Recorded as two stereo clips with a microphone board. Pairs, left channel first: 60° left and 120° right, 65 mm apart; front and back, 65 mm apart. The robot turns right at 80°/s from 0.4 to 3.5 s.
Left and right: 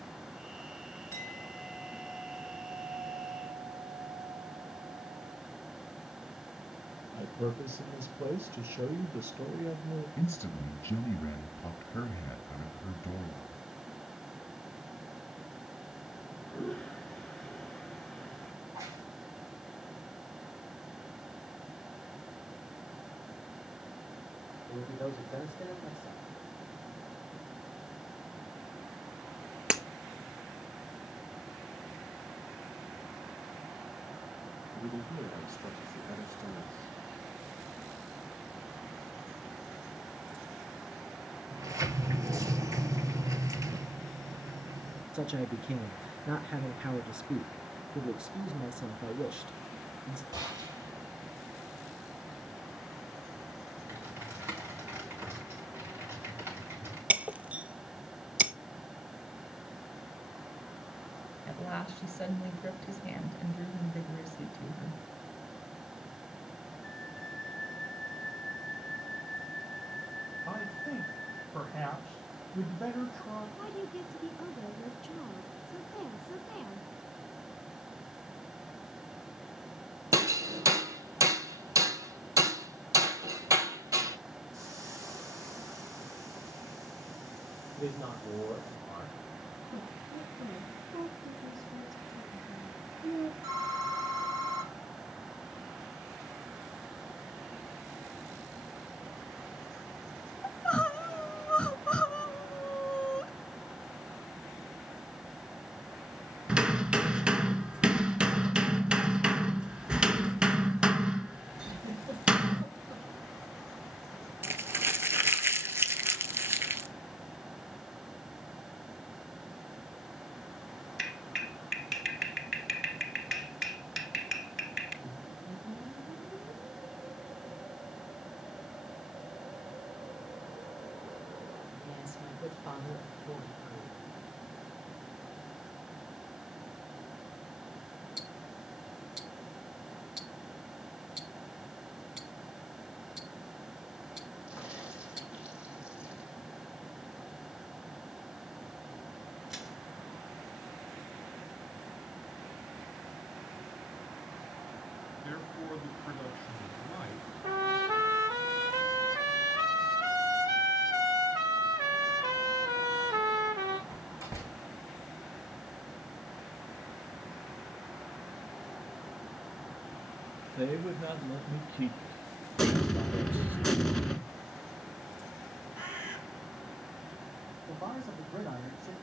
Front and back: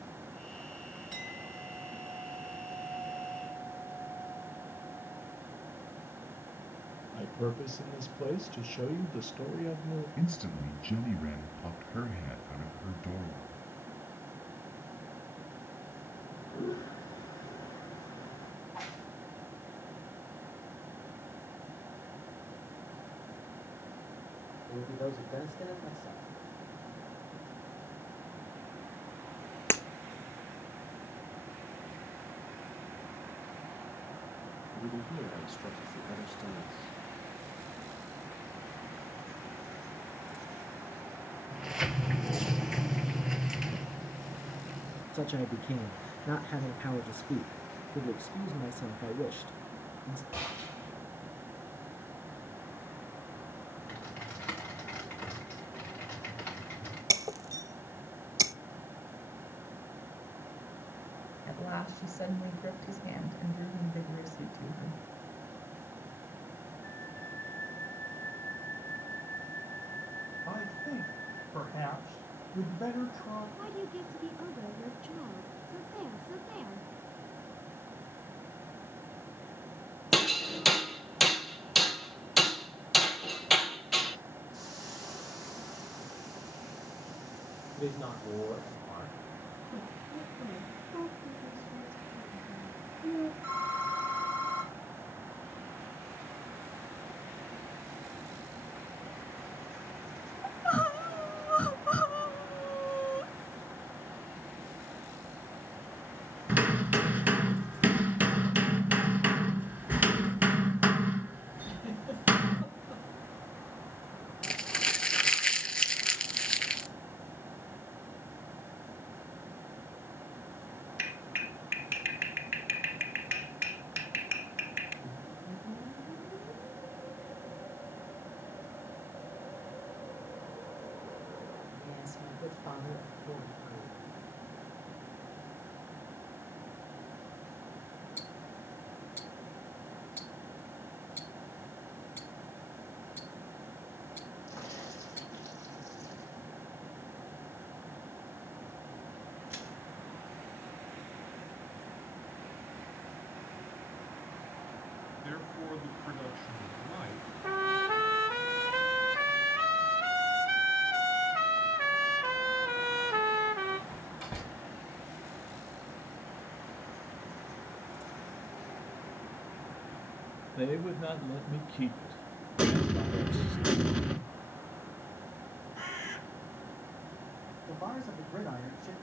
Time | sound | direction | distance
1.1 | a clink | 90° left | 7 m
7.1 | a man speaking | 75° right | 2.5 m
10.2 | a man speaking | 70° left | 1.2 m
16.1 | a toilet flushing | 15° right | 3.5 m
18.6 | a crack | 90° right | 3.5 m
24.7 | a man speaking | 60° right | 4 m
29.7 | breaking glass | 50° right | 0.9 m
34.8 | a man speaking | 90° right | 3.5 m
41.5 | a sliding door | 100° right | 0.6 m
45.1 | a man speaking | 50° right | 1.4 m
50.3 | a gunshot | 125° right | 6 m
53.9 | typing on a keyboard | 65° right | 5 m
57.1 | breaking glass | 175° left | 0.5 m
61.5 | a woman speaking | 15° right | 2.5 m
66.8 | a flute | 25° right | 1.8 m
70.5 | a man speaking | 25° right | 4 m
73.6 | a woman speaking | 155° left | 1.2 m
80.1 | hammering | 90° right | 0.9 m
84.5 | a hiss | 90° right | 6 m
87.8 | a man speaking | 70° right | 3.5 m
89.7 | a woman speaking | 125° right | 6 m
93.4 | a phone ringing | 115° right | 3.5 m
100.4 | crying | 20° left | 0.6 m
106.5 | hammering | 175° right | 0.7 m
111.6 | a giggle | 105° right | 4 m
114.4 | crumpling | 75° right | 0.6 m
121.0 | a clap | 150° left | 1.5 m
125.0 | a whoosh | 95° right | 4.5 m
131.8 | a woman speaking | 35° right | 4 m
138.2 | ticking | 40° right | 1.8 m
144.5 | a crack | 50° right | 4 m
149.5 | crushing | 165° left | 1.3 m
155.2 | a man speaking | 110° left | 1.6 m
157.4 | a trumpet | 135° right | 1.9 m
163.9 | a door slam | 80° right | 7 m
170.6 | a man speaking | 70° right | 1.7 m
172.6 | an explosion | 135° left | 1.1 m
175.8 | a bird | 60° right | 5 m
177.7 | a man speaking | 100° right | 6.5 m